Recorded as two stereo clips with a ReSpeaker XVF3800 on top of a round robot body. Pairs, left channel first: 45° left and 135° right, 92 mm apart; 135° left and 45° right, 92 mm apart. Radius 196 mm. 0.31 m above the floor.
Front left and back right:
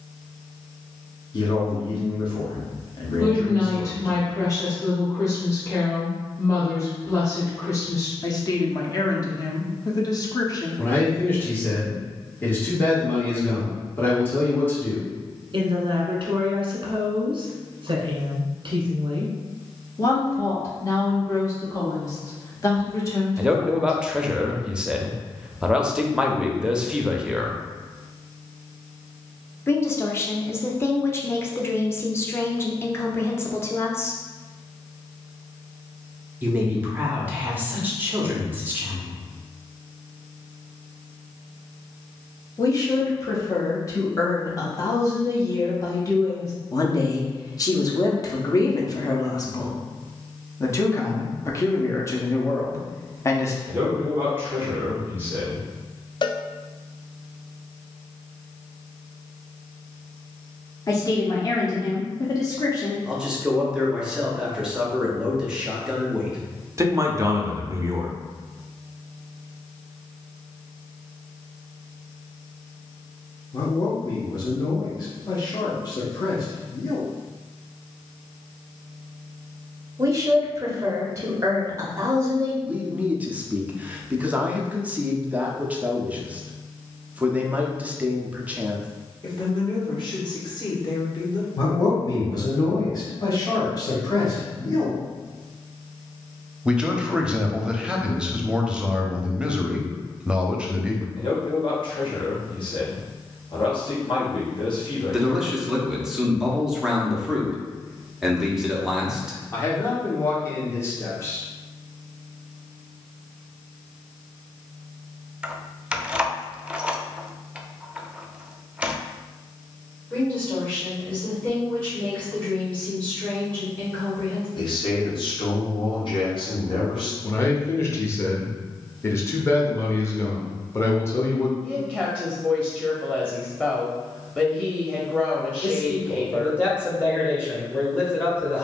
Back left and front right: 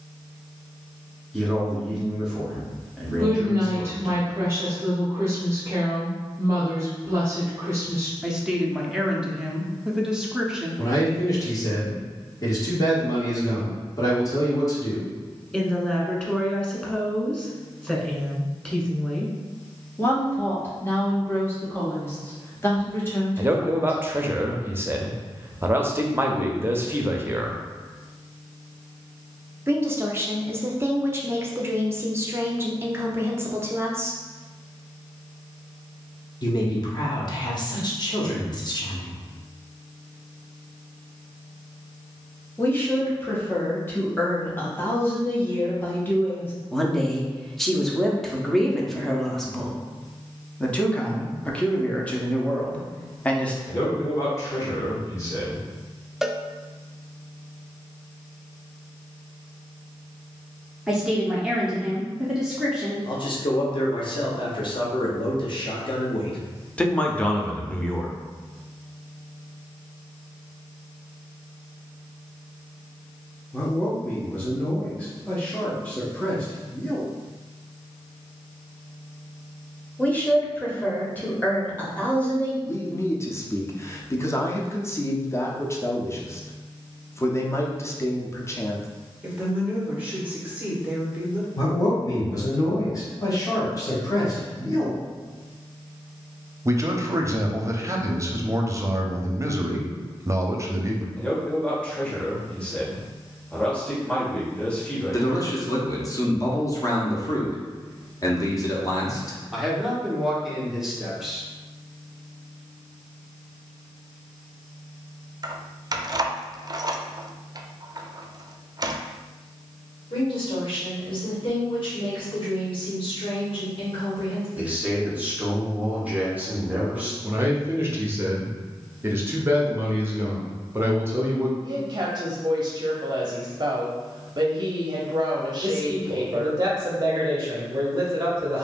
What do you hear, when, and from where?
1.3 s a man speaking: 45° left, 1.3 m
3.2 s a woman speaking: 5° left, 1.4 m
8.2 s a woman speaking: 35° left, 1.1 m
10.8 s a man speaking: 105° left, 1.9 m
15.5 s a woman speaking: 145° right, 1.4 m
20.0 s a woman speaking: 80° left, 1.8 m
23.4 s a man speaking: 65° right, 0.8 m
29.7 s a woman speaking: straight ahead, 1.0 m
36.4 s a woman speaking: 160° left, 1.4 m
42.6 s a woman speaking: 75° left, 1.6 m
46.7 s a woman speaking: 50° left, 1.1 m
50.6 s a man speaking: 70° left, 1.2 m
53.7 s a man speaking: 170° left, 1.8 m
56.2 s a cowbell: 40° left, 0.6 m
60.9 s a woman speaking: 35° left, 1.2 m
63.0 s a man speaking: 145° left, 1.4 m
66.8 s a man speaking: 160° right, 0.9 m
73.5 s a man speaking: 70° left, 1.1 m
80.0 s a woman speaking: 160° right, 1.3 m
82.6 s a man speaking: 165° left, 0.9 m
89.2 s a woman speaking: 25° left, 1.7 m
91.6 s a man speaking: 85° left, 1.9 m
96.7 s a man speaking: 65° right, 0.9 m
101.2 s a man speaking: 60° left, 1.7 m
105.1 s a man speaking: 145° left, 1.3 m
109.5 s a man speaking: 35° left, 1.6 m
115.4 s keys jangling: 60° right, 0.6 m
120.1 s a woman speaking: 125° left, 1.9 m
124.6 s a man speaking: 30° left, 1.8 m
127.2 s a man speaking: 5° left, 1.2 m
131.6 s a woman speaking: 30° right, 1.0 m
135.6 s a man speaking: 10° right, 1.1 m